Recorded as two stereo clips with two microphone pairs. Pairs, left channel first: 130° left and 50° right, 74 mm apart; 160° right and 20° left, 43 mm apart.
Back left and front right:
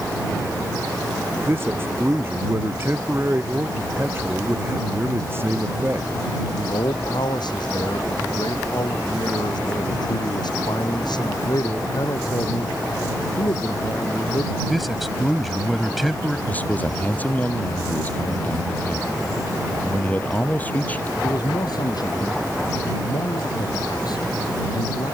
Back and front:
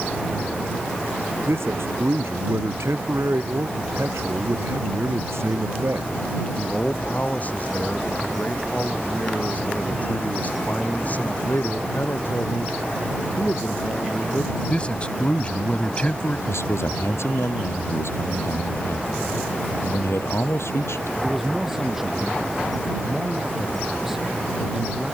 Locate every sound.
1.5 s a man speaking: 10° left
6.6 s a man speaking: 145° left
11.4 s a man speaking: 165° left
14.7 s a man speaking: 140° right
16.5 s a man speaking: 165° right
21.2 s a man speaking: 100° left